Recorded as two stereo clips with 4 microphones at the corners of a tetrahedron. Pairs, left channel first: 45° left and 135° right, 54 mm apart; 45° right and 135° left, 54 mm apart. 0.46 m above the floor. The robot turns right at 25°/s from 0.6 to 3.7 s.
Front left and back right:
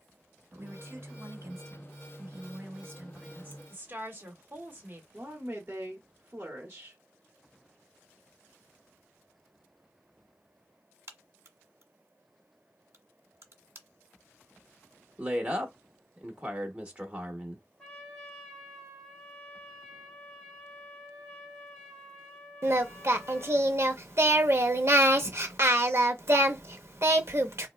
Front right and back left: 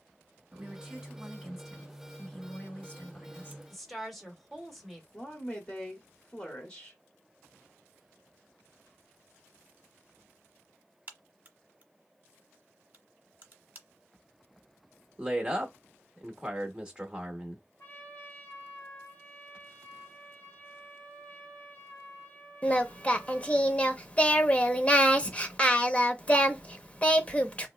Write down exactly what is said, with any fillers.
We were two to one against him, and he loyally stood by us. The stars are holes made. Long may they flourish. Laid up? Inquired Mister Harmon. Mocha and Chino, they're really nice. I love them. They pooped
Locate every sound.
0.5 s a woman speaking: 155° right, 2.5 m; by 3.6 s 80° right, 2.5 m
3.7 s a woman speaking: 135° right, 1.3 m
5.1 s a woman speaking: 95° right, 1.1 m
11.1 s a crack: 170° right, 0.9 m
15.2 s a woman speaking: 170° right, 0.8 m
17.8 s a trumpet: 15° right, 1.8 m
22.6 s singing: 105° right, 0.6 m